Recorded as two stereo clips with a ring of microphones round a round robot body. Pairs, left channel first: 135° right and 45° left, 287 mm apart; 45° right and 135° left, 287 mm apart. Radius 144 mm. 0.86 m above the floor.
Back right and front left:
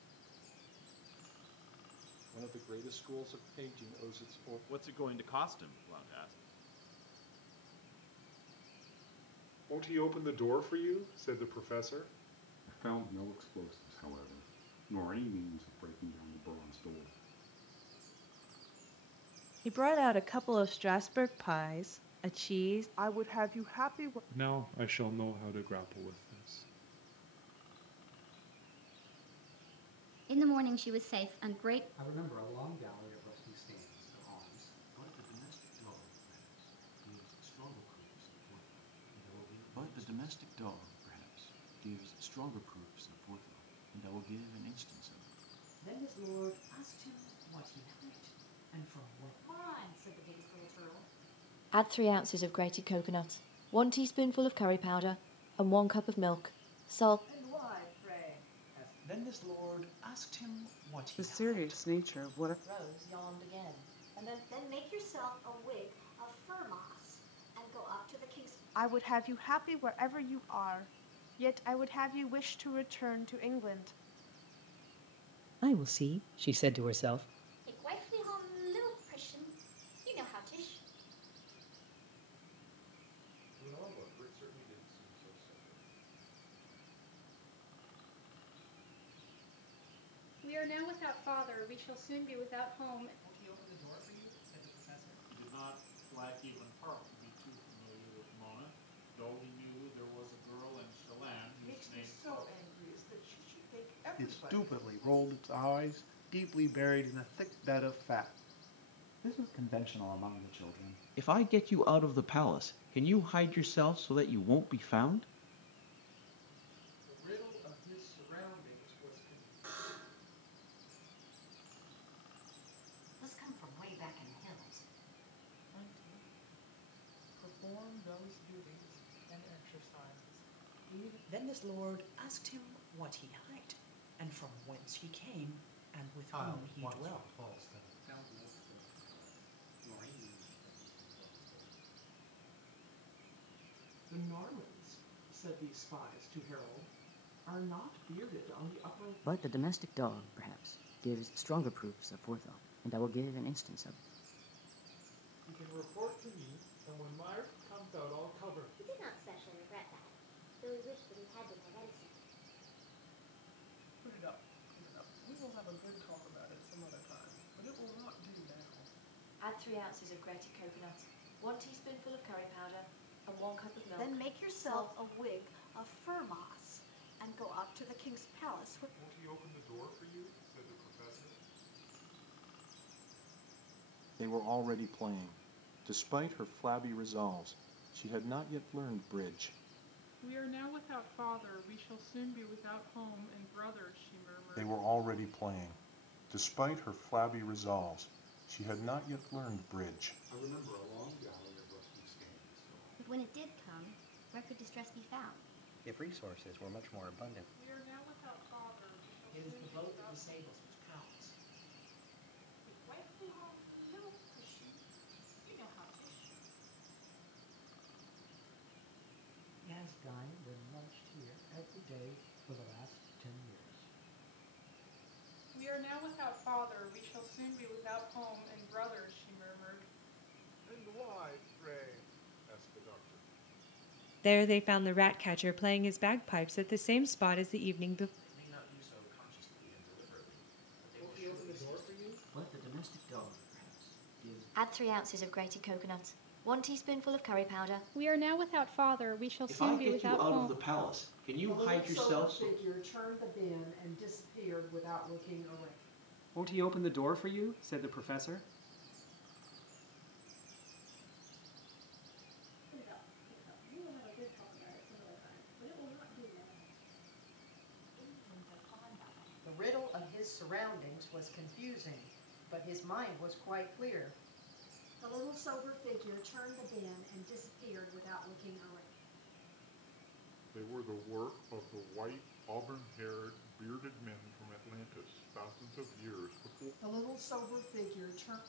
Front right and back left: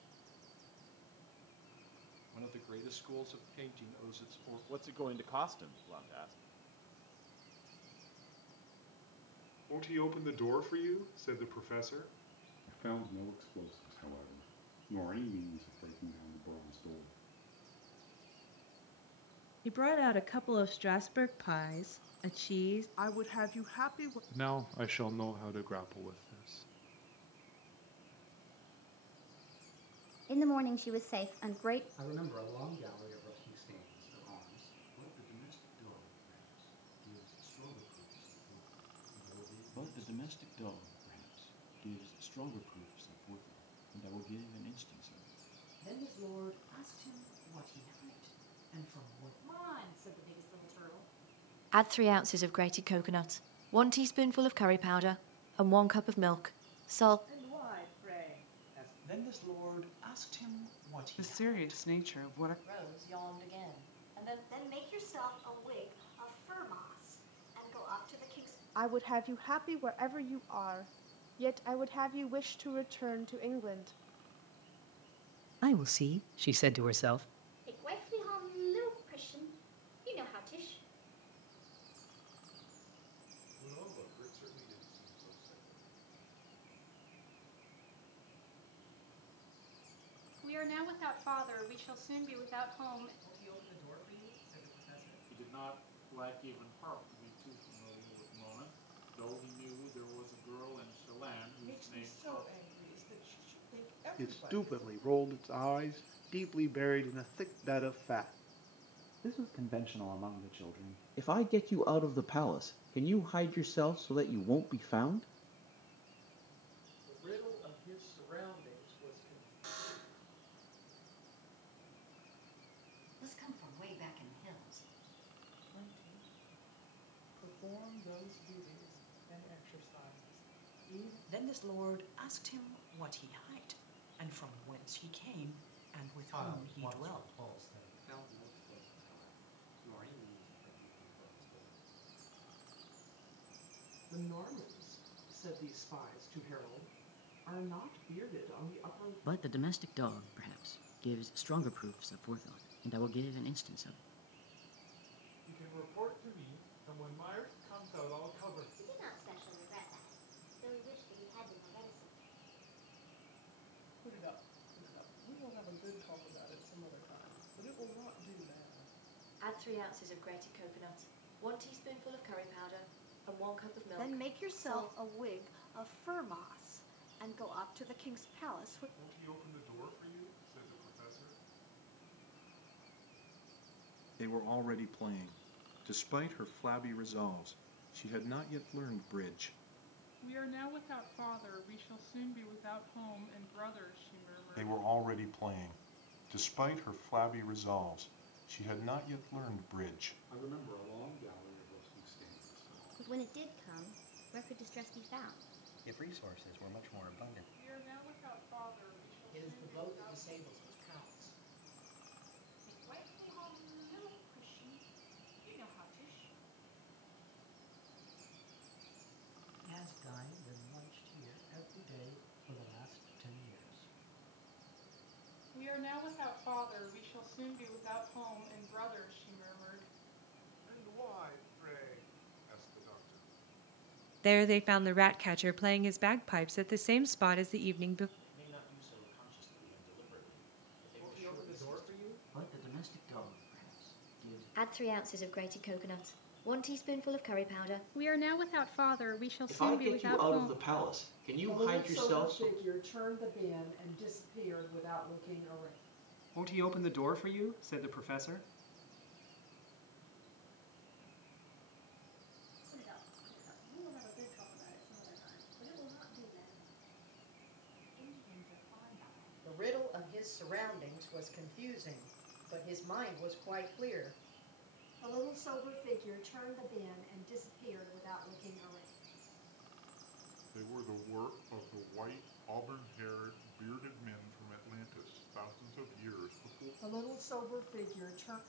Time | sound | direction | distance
2.3 | a man speaking | 120° left | 2 m
4.7 | a man speaking | 150° right | 1.1 m
9.7 | a man speaking | 95° right | 2.5 m
12.7 | a man speaking | 100° right | 1.7 m
19.6 | a woman speaking | 45° right | 0.7 m
23.0 | a woman speaking | 35° right | 0.6 m
24.3 | a man speaking | 50° left | 0.9 m
30.3 | a woman speaking | 35° left | 1.2 m
32.0 | a man speaking | 140° right | 8.5 m
34.9 | a man speaking | 105° right | 8 m
39.7 | a man speaking | 20° left | 1.6 m
45.8 | a woman speaking | 160° right | 6.5 m
49.4 | a woman speaking | 145° right | 9 m
51.7 | a woman speaking | 155° left | 0.6 m
57.3 | a man speaking | 165° right | 2.5 m
59.0 | a woman speaking | 135° left | 4.5 m
61.2 | a woman speaking | 55° right | 0.9 m
62.6 | a woman speaking | 120° left | 4.5 m
64.5 | a woman speaking | 115° left | 9.5 m
68.8 | a woman speaking | 150° right | 0.9 m
75.6 | a man speaking | 115° left | 0.6 m
77.7 | a woman speaking | 70° left | 4 m
83.6 | a man speaking | 105° left | 4.5 m
90.4 | a woman speaking | 165° left | 3 m
93.2 | a man speaking | 100° right | 5.5 m
95.3 | a man speaking | 130° right | 8.5 m
101.6 | a woman speaking | 155° right | 4.5 m
104.2 | a man speaking | 130° right | 1.5 m
109.2 | a man speaking | 140° right | 1.5 m
111.2 | a woman speaking | 125° right | 0.6 m
117.1 | a woman speaking | 130° right | 9 m
119.6 | a buzzer | 130° left | 2.5 m
123.2 | a woman speaking | 160° right | 7.5 m
125.7 | a woman speaking | 115° right | 3.5 m
131.3 | a woman speaking | 105° left | 3 m
136.3 | a man speaking | 130° left | 7.5 m
137.9 | a man speaking | 105° left | 8 m
144.1 | a woman speaking | 115° left | 7 m
149.2 | a man speaking | 60° right | 0.6 m
155.5 | a man speaking | 115° left | 4 m
158.8 | a woman speaking | 140° left | 3.5 m
164.0 | a woman speaking | 110° right | 3.5 m
169.4 | a woman speaking | 175° right | 4 m
174.0 | a woman speaking | 140° right | 2 m
179.0 | a man speaking | 145° right | 9.5 m
184.2 | a man speaking | 25° right | 0.9 m
190.2 | a woman speaking | 95° right | 1.8 m
194.6 | a man speaking | 55° right | 1.5 m
200.3 | a man speaking | 115° right | 8 m
203.0 | a woman speaking | 85° left | 1.7 m
205.8 | a man speaking | 45° right | 1.3 m
207.6 | a woman speaking | 170° right | 5.5 m
209.3 | a woman speaking | 165° right | 3.5 m
212.7 | a woman speaking | 145° right | 10 m
219.6 | a man speaking | 140° left | 6 m
225.5 | a woman speaking | 110° right | 5.5 m
230.7 | a man speaking | 140° left | 3.5 m
234.2 | a woman speaking | 170° left | 0.6 m
238.2 | a man speaking | 115° right | 6.5 m
241.0 | a man speaking | 165° left | 4 m
242.3 | a man speaking | 100° left | 7.5 m
244.6 | a woman speaking | 15° left | 1.3 m
247.9 | a woman speaking | 10° right | 0.5 m
249.5 | a woman speaking | 115° left | 9 m
251.5 | a woman speaking | 150° right | 5 m
256.4 | a man speaking | 60° right | 1.9 m
262.7 | a woman speaking | straight behind | 5 m
268.0 | a woman speaking | 150° right | 9 m
269.4 | a woman speaking | 160° right | 5 m
275.0 | a woman speaking | 115° left | 7.5 m
280.5 | a man speaking | 130° left | 2.5 m
286.8 | a woman speaking | 125° right | 4 m